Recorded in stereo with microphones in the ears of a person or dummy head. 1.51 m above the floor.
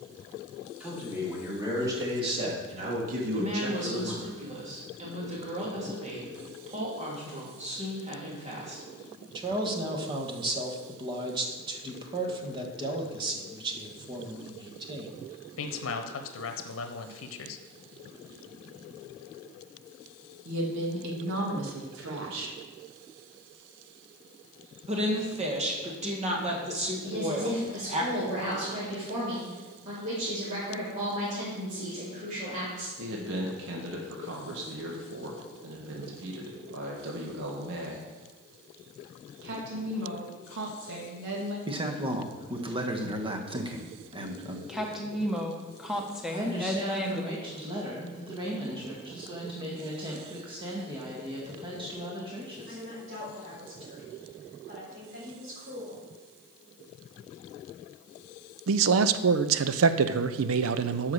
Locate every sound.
0.8 s a man speaking: 5° right (ahead or behind), 4 m; by 4.3 s 75° right (ahead or behind), 2.5 m
3.3 s a woman speaking: 40° right (ahead or behind), 3 m
9.3 s a man speaking: 20° right (ahead or behind), 1.5 m
15.6 s a man speaking: 70° left (ahead or behind), 0.9 m
20.4 s a woman speaking: 85° right, 2 m
24.9 s a woman speaking: 35° right (ahead or behind), 1.9 m
27.0 s a woman speaking: 45° right (ahead or behind), 4 m
33.0 s a man speaking: 60° right (ahead or behind), 1.6 m
39.4 s a woman speaking: 75° right (ahead or behind), 1.6 m
41.7 s a man speaking: 30° right (ahead or behind), 1.2 m
44.7 s a woman speaking: 5° right (ahead or behind), 1.4 m
46.3 s a woman speaking: 25° right (ahead or behind), 1.9 m
52.7 s a woman speaking: 55° right (ahead or behind), 4 m
58.7 s a man speaking: 80° right, 0.6 m